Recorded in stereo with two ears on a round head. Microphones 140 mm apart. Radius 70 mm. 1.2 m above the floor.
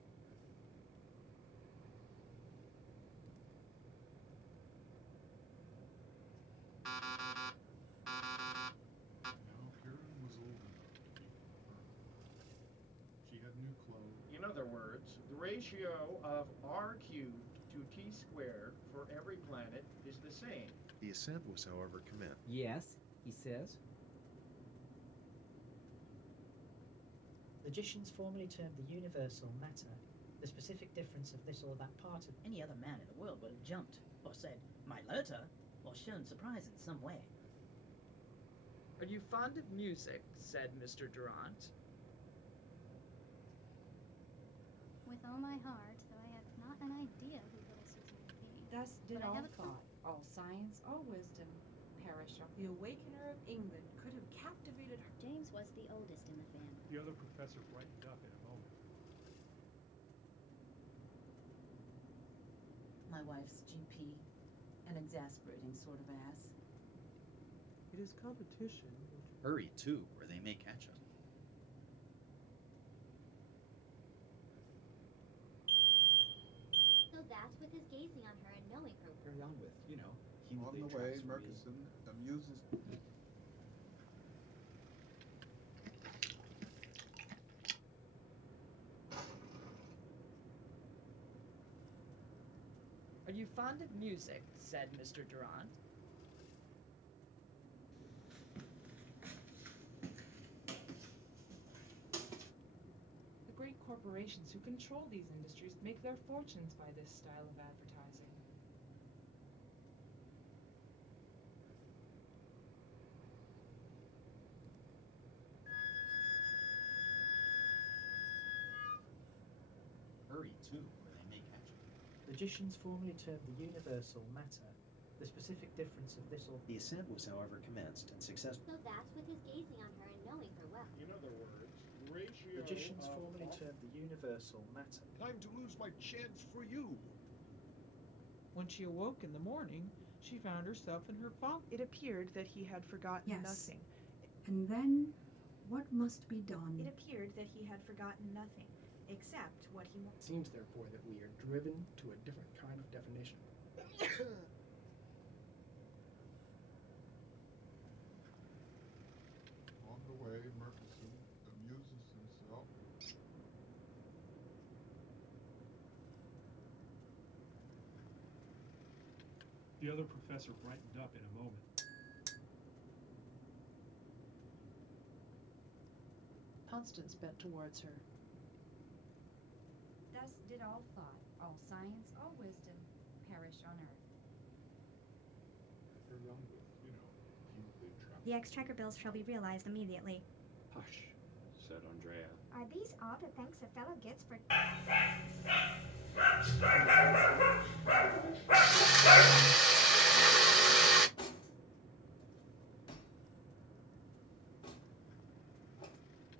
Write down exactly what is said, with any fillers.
Piran was old enough. She had new clothes. In other words, the ratio of r cubed to t squared for every planet is the same. The ascent was, however, commenced. Yes, he says. Logicians formerly termed the universal matter. The specific difference of this or that part of any other man in the world would have jumped, or said, "My Lurter," or shown surprise in some way. "Are you fond of music?" said Mister Durant. "With all my heart, though I have not an idea who little Susan may be." Thus did all thought, all science, all wisdom perish. The awakener of England could have captivated her. James was the oldest in the family. The other professor brightened up in a moment. My wife's G P, an exasperating sort of ass. It is competition which... Hurry, too, or they may catch us. So that's with his gazing on her and knowing her. Carry on with, you know, he will. On the way, Murchison amuses... "Are you fond of music?" said Mister Durant. The great corporations who control these industries make their fortunes by this style of advertising. Hurry, too, or they may catch us. Logicians formerly termed the universal matter. The specific difference of this or... The ascent was, however, commenced and successful. So that's with his gazing on her and knowing her well. In other words, the ratio Logicians of... formerly termed the universal matter. Time to lose my chance for you. When she awoke in the morning, she found herself in her father. It appeared that he had forgotten yes. nothing. And then, what must be done? It appeared that he had forgotten nothing, except what he wanted. It seems, therefore, that we are driven to a different kind of definition. On the way, Murchison amuses himself with... The other professor brightened up in a moment. Constance bent towards her. Thus did all thought, all science, all wisdom perish on earth. Carry on with, you know, he will leave traffic. The exchequer bills shall be realized immediately. Hush, said Andrea. Are these all the thanks a fellow gets for...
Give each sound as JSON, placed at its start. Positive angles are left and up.
{"t": 6.8, "sound": "an alarm clock", "side_deg": 0, "distance_m": 2.0}
{"t": 9.4, "sound": "a man speaking", "side_deg": -40, "distance_m": 1.4}
{"t": 14.3, "sound": "a man speaking", "side_deg": 5, "distance_m": 2.0}
{"t": 21.0, "sound": "a man speaking", "side_deg": -70, "distance_m": 0.6}
{"t": 22.5, "sound": "a man speaking", "side_deg": 10, "distance_m": 0.6}
{"t": 27.6, "sound": "a man speaking", "side_deg": -50, "distance_m": 1.7}
{"t": 32.4, "sound": "a man speaking", "side_deg": 5, "distance_m": 0.8}
{"t": 39.0, "sound": "a woman speaking", "side_deg": 85, "distance_m": 0.7}
{"t": 45.1, "sound": "a woman speaking", "side_deg": 15, "distance_m": 0.7}
{"t": 48.7, "sound": "a woman speaking", "side_deg": -45, "distance_m": 2.0}
{"t": 52.6, "sound": "a woman speaking", "side_deg": -15, "distance_m": 1.6}
{"t": 55.2, "sound": "a woman speaking", "side_deg": 50, "distance_m": 0.7}
{"t": 56.9, "sound": "a man speaking", "side_deg": -20, "distance_m": 0.5}
{"t": 63.1, "sound": "a woman speaking", "side_deg": 15, "distance_m": 1.5}
{"t": 67.9, "sound": "a woman speaking", "side_deg": 15, "distance_m": 0.6}
{"t": 69.4, "sound": "a man speaking", "side_deg": -65, "distance_m": 0.9}
{"t": 75.7, "sound": "a fire alarm", "side_deg": -15, "distance_m": 2.5}
{"t": 77.1, "sound": "a woman speaking", "side_deg": -30, "distance_m": 2.0}
{"t": 79.2, "sound": "a man speaking", "side_deg": -35, "distance_m": 1.6}
{"t": 80.6, "sound": "a man speaking", "side_deg": -20, "distance_m": 1.0}
{"t": 82.7, "sound": "chewing", "side_deg": -55, "distance_m": 0.6}
{"t": 89.1, "sound": "a drawer", "side_deg": -30, "distance_m": 1.6}
{"t": 93.3, "sound": "a woman speaking", "side_deg": -50, "distance_m": 0.8}
{"t": 97.9, "sound": "footsteps", "side_deg": 0, "distance_m": 1.2}
{"t": 103.5, "sound": "a woman speaking", "side_deg": -40, "distance_m": 1.9}
{"t": 115.7, "sound": "a flute", "side_deg": 50, "distance_m": 0.7}
{"t": 120.3, "sound": "a man speaking", "side_deg": -30, "distance_m": 2.5}
{"t": 122.3, "sound": "a man speaking", "side_deg": -15, "distance_m": 1.6}
{"t": 126.7, "sound": "a man speaking", "side_deg": 40, "distance_m": 0.9}
{"t": 128.7, "sound": "a woman speaking", "side_deg": -20, "distance_m": 1.3}
{"t": 130.9, "sound": "a man speaking", "side_deg": 45, "distance_m": 0.7}
{"t": 132.6, "sound": "a man speaking", "side_deg": -10, "distance_m": 2.0}
{"t": 135.2, "sound": "a man speaking", "side_deg": 45, "distance_m": 0.5}
{"t": 138.6, "sound": "a woman speaking", "side_deg": 40, "distance_m": 0.6}
{"t": 141.7, "sound": "a woman speaking", "side_deg": -10, "distance_m": 0.7}
{"t": 143.3, "sound": "a woman speaking", "side_deg": 5, "distance_m": 2.5}
{"t": 146.8, "sound": "a woman speaking", "side_deg": -10, "distance_m": 1.9}
{"t": 150.2, "sound": "a man speaking", "side_deg": -45, "distance_m": 1.1}
{"t": 153.8, "sound": "a sneeze", "side_deg": -40, "distance_m": 0.7}
{"t": 159.8, "sound": "a man speaking", "side_deg": 10, "distance_m": 1.7}
{"t": 163.0, "sound": "a squeak", "side_deg": -35, "distance_m": 1.0}
{"t": 169.8, "sound": "a man speaking", "side_deg": -40, "distance_m": 2.5}
{"t": 171.8, "sound": "a bell", "side_deg": -20, "distance_m": 0.9}
{"t": 176.7, "sound": "a woman speaking", "side_deg": -30, "distance_m": 1.2}
{"t": 180.1, "sound": "a woman speaking", "side_deg": -70, "distance_m": 1.3}
{"t": 186.1, "sound": "a man speaking", "side_deg": -45, "distance_m": 1.5}
{"t": 188.2, "sound": "a woman speaking", "side_deg": -70, "distance_m": 0.7}
{"t": 190.7, "sound": "a man speaking", "side_deg": -25, "distance_m": 2.0}
{"t": 192.5, "sound": "a woman speaking", "side_deg": 10, "distance_m": 1.9}
{"t": 194.5, "sound": "a dog barking", "side_deg": 40, "distance_m": 1.3}
{"t": 198.5, "sound": "sawing", "side_deg": 0, "distance_m": 1.6}
{"t": 201.2, "sound": "cutlery clinking", "side_deg": 30, "distance_m": 1.1}